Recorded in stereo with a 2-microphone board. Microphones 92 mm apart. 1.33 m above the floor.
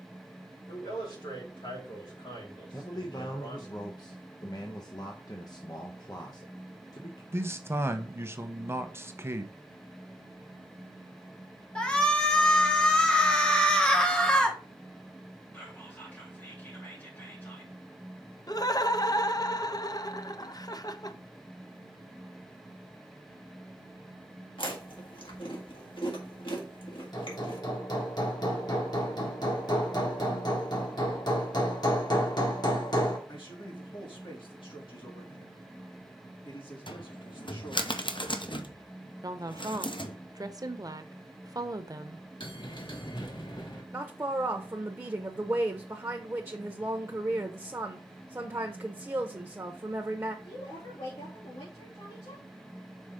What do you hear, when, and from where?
0.7 s a man speaking: 70° left (ahead or behind), 4 m
2.7 s a man speaking: 45° left (ahead or behind), 0.9 m
7.3 s a man speaking: 30° right (ahead or behind), 0.8 m
11.8 s a shout: 15° left (ahead or behind), 1.5 m
15.5 s whispering: 25° left (ahead or behind), 3 m
18.5 s laughter: 45° left (ahead or behind), 0.5 m
24.6 s chewing: 70° left (ahead or behind), 1.8 m
27.1 s hammering: 50° left (ahead or behind), 1.9 m
33.3 s a man speaking: 70° left (ahead or behind), 2.5 m
36.9 s a cupboard door: 65° left (ahead or behind), 0.7 m
39.2 s a woman speaking: 45° right (ahead or behind), 0.7 m
42.4 s a bell: 60° left (ahead or behind), 1.5 m
43.9 s a woman speaking: 30° right (ahead or behind), 0.6 m
50.5 s a woman speaking: 70° left (ahead or behind), 2.5 m